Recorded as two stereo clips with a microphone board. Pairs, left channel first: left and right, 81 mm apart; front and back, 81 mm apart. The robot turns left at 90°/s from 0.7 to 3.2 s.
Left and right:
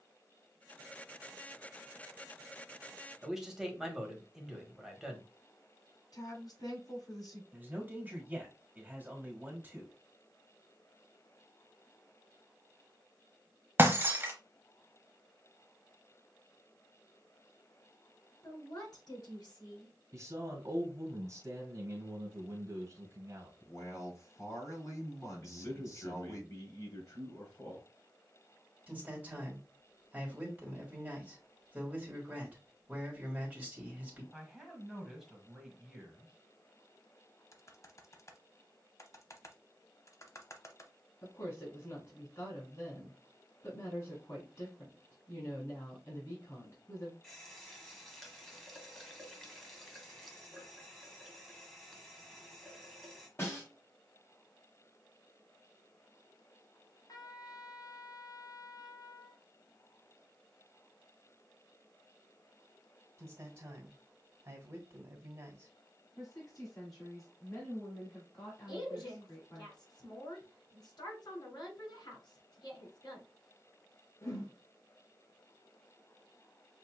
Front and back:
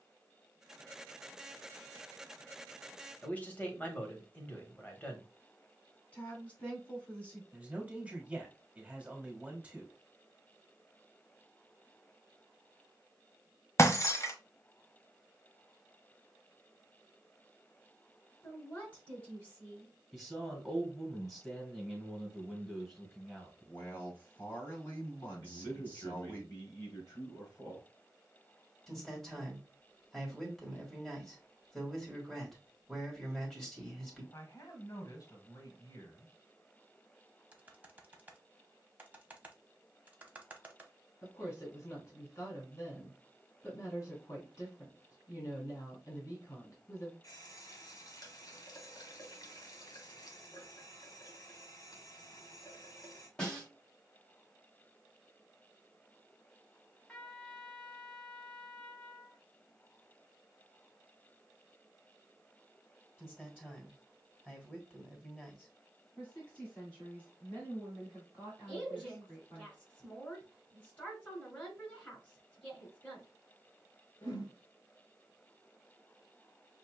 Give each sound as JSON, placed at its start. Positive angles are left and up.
{"t": 3.2, "sound": "a man speaking", "azimuth_deg": -15, "distance_m": 1.2}
{"t": 6.1, "sound": "a woman speaking", "azimuth_deg": 65, "distance_m": 2.0}
{"t": 7.5, "sound": "a man speaking", "azimuth_deg": -125, "distance_m": 1.6}
{"t": 13.8, "sound": "breaking glass", "azimuth_deg": -40, "distance_m": 1.0}
{"t": 18.4, "sound": "a woman speaking", "azimuth_deg": 65, "distance_m": 3.0}
{"t": 20.1, "sound": "a man speaking", "azimuth_deg": -95, "distance_m": 1.9}
{"t": 23.6, "sound": "a man speaking", "azimuth_deg": 55, "distance_m": 2.0}
{"t": 25.4, "sound": "a man speaking", "azimuth_deg": 50, "distance_m": 3.0}
{"t": 28.9, "sound": "a man speaking", "azimuth_deg": -75, "distance_m": 1.6}
{"t": 34.3, "sound": "a man speaking", "azimuth_deg": 0, "distance_m": 1.3}
{"t": 37.5, "sound": "typing on a keyboard", "azimuth_deg": 115, "distance_m": 0.8}
{"t": 41.2, "sound": "a woman speaking", "azimuth_deg": 40, "distance_m": 2.5}
{"t": 47.2, "sound": "a running tap", "azimuth_deg": 10, "distance_m": 1.3}
{"t": 53.4, "sound": "a snare drum", "azimuth_deg": 70, "distance_m": 1.8}
{"t": 57.1, "sound": "a trumpet", "azimuth_deg": 70, "distance_m": 0.8}
{"t": 63.2, "sound": "a man speaking", "azimuth_deg": -95, "distance_m": 1.8}
{"t": 66.2, "sound": "a woman speaking", "azimuth_deg": 60, "distance_m": 1.9}
{"t": 68.7, "sound": "a woman speaking", "azimuth_deg": 70, "distance_m": 2.5}
{"t": 74.2, "sound": "a whoosh", "azimuth_deg": 40, "distance_m": 1.4}